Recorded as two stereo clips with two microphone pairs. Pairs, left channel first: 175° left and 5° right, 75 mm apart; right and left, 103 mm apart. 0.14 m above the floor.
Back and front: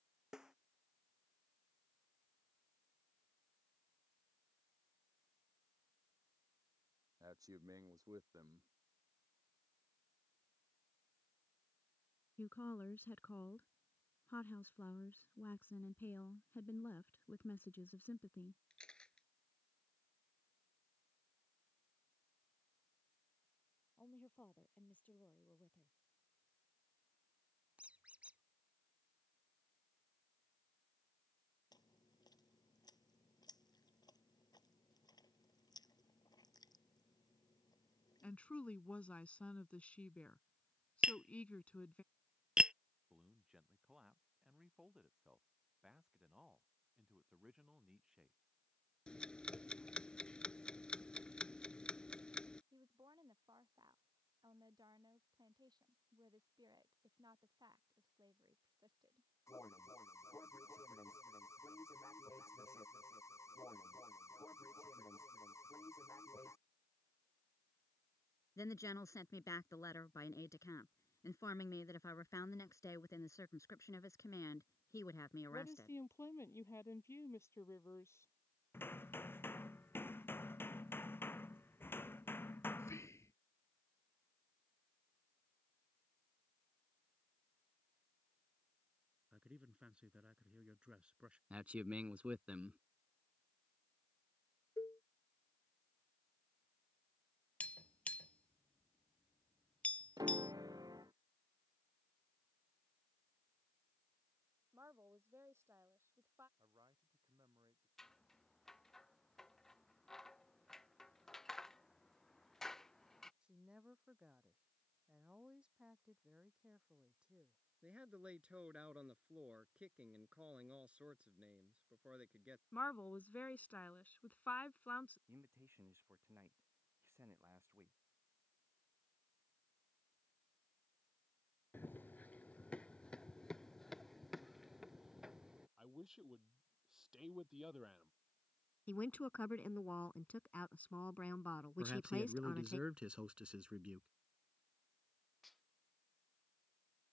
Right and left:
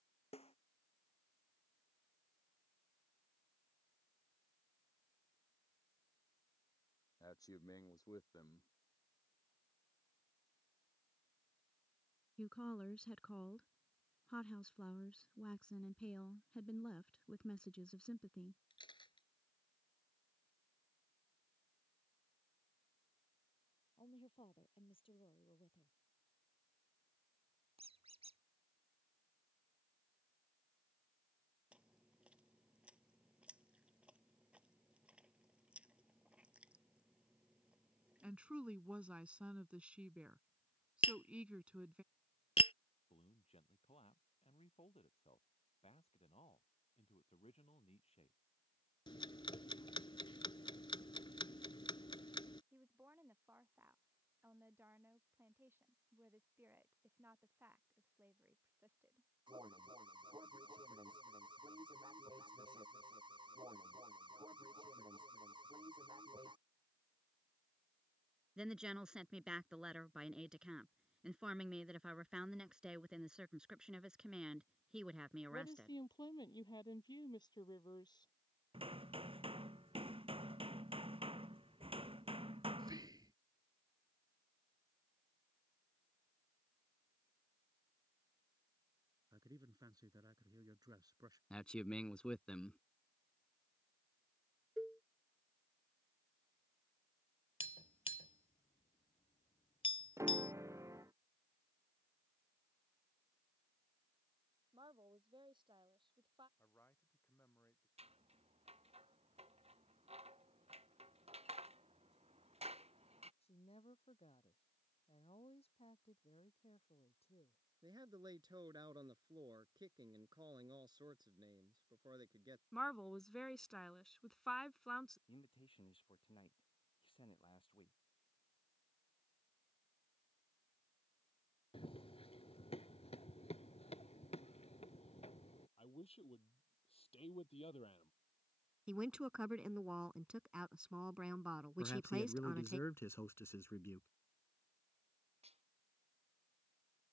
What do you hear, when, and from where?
0.3 s a snare drum: 85° right
7.2 s a man speaking: 40° right
12.4 s a woman speaking: 160° right
18.7 s a camera shutter: 110° right
24.0 s a woman speaking: 115° right
27.8 s a squeak: 70° left
31.7 s chewing: 165° left
38.2 s a woman speaking: 150° left
41.0 s tapping: 80° right
43.1 s a man speaking: 85° right
49.1 s ticking: 110° right
52.7 s a woman speaking: 20° left
59.5 s an alarm: 130° left
68.6 s a woman speaking: 170° left
75.5 s a woman speaking: 135° right
78.7 s hammering: 115° left
82.8 s whispering: 135° left
89.3 s a man speaking: 70° left
91.5 s a man speaking: 35° right
94.8 s a cowbell: 175° right
97.6 s tapping: 115° right
100.2 s a piano: 30° left
104.7 s a woman speaking: 50° left
106.6 s a man speaking: 25° right
108.0 s scissors: 95° left
113.4 s a woman speaking: 80° right
117.8 s a man speaking: 65° left
122.7 s a woman speaking: 170° right
125.3 s a man speaking: 60° right
131.7 s running footsteps: 120° right; by 135.7 s 85° right
135.8 s a man speaking: 85° right
138.9 s a woman speaking: 160° left
141.8 s a man speaking: 65° right
145.4 s dishes clattering: 90° left